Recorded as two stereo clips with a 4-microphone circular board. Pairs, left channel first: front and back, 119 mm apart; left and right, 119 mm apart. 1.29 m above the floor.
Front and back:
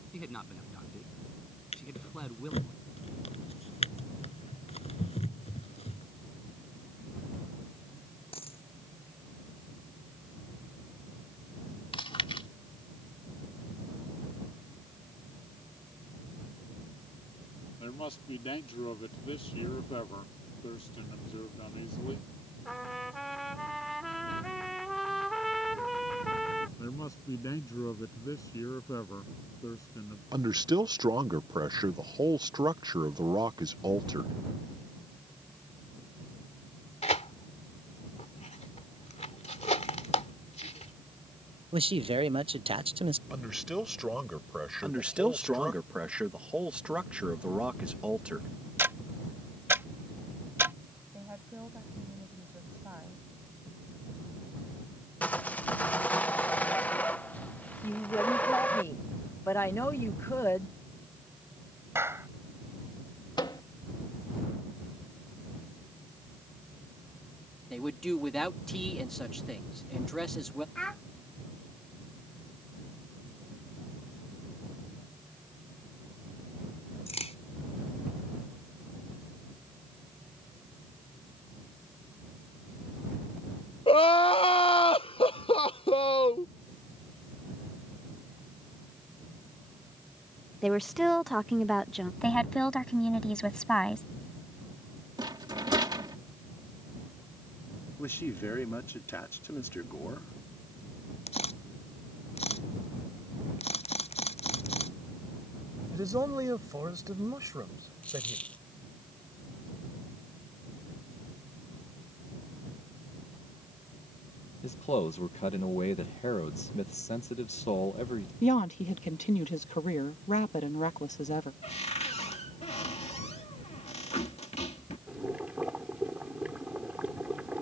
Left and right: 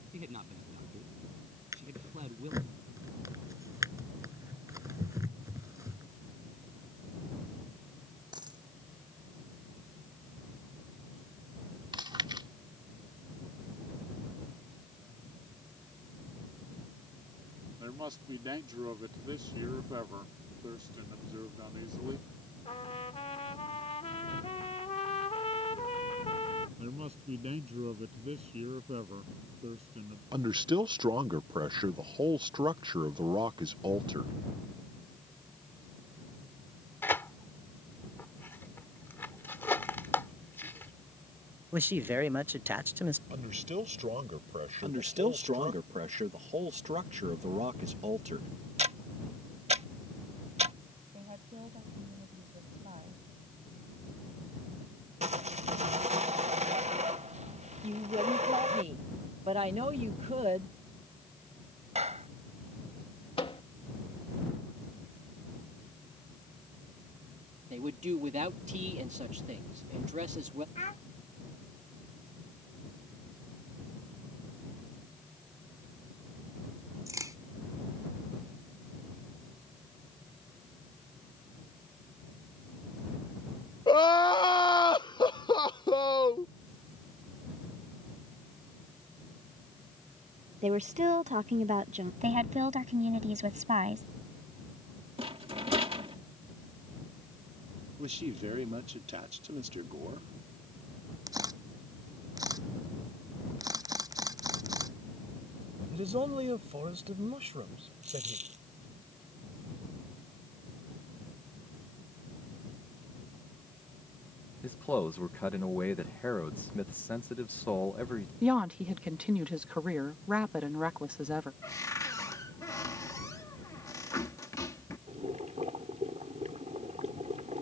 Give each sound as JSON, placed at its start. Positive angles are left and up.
{"t": 0.1, "sound": "a man speaking", "azimuth_deg": -85}
{"t": 1.7, "sound": "a drawer", "azimuth_deg": -25}
{"t": 8.3, "sound": "a dropped coin", "azimuth_deg": -40}
{"t": 11.9, "sound": "chewing", "azimuth_deg": -40}
{"t": 17.8, "sound": "a man speaking", "azimuth_deg": -40}
{"t": 22.6, "sound": "a trumpet", "azimuth_deg": 90}
{"t": 26.8, "sound": "a man speaking", "azimuth_deg": -60}
{"t": 30.3, "sound": "a man speaking", "azimuth_deg": -130}
{"t": 37.0, "sound": "tearing paper", "azimuth_deg": 20}
{"t": 41.7, "sound": "a man speaking", "azimuth_deg": -160}
{"t": 43.3, "sound": "a man speaking", "azimuth_deg": -95}
{"t": 44.8, "sound": "a man speaking", "azimuth_deg": -100}
{"t": 48.8, "sound": "ticking", "azimuth_deg": -110}
{"t": 51.1, "sound": "a woman speaking", "azimuth_deg": -110}
{"t": 55.2, "sound": "sawing", "azimuth_deg": -75}
{"t": 57.8, "sound": "a woman speaking", "azimuth_deg": -70}
{"t": 62.0, "sound": "a clap", "azimuth_deg": -110}
{"t": 63.4, "sound": "a microwave", "azimuth_deg": 50}
{"t": 67.7, "sound": "a man speaking", "azimuth_deg": -85}
{"t": 70.8, "sound": "a child speaking", "azimuth_deg": 85}
{"t": 77.1, "sound": "a crack", "azimuth_deg": -30}
{"t": 83.9, "sound": "crying", "azimuth_deg": 40}
{"t": 90.6, "sound": "a woman speaking", "azimuth_deg": -90}
{"t": 92.2, "sound": "a woman speaking", "azimuth_deg": -85}
{"t": 95.2, "sound": "a rattle", "azimuth_deg": -125}
{"t": 98.0, "sound": "a man speaking", "azimuth_deg": -70}
{"t": 101.3, "sound": "a camera shutter", "azimuth_deg": -30}
{"t": 105.9, "sound": "a man speaking", "azimuth_deg": -120}
{"t": 108.0, "sound": "a dropped coin", "azimuth_deg": -80}
{"t": 114.6, "sound": "a man speaking", "azimuth_deg": 15}
{"t": 118.4, "sound": "a woman speaking", "azimuth_deg": -10}
{"t": 121.6, "sound": "a cupboard door", "azimuth_deg": 30}
{"t": 125.1, "sound": "boiling", "azimuth_deg": -100}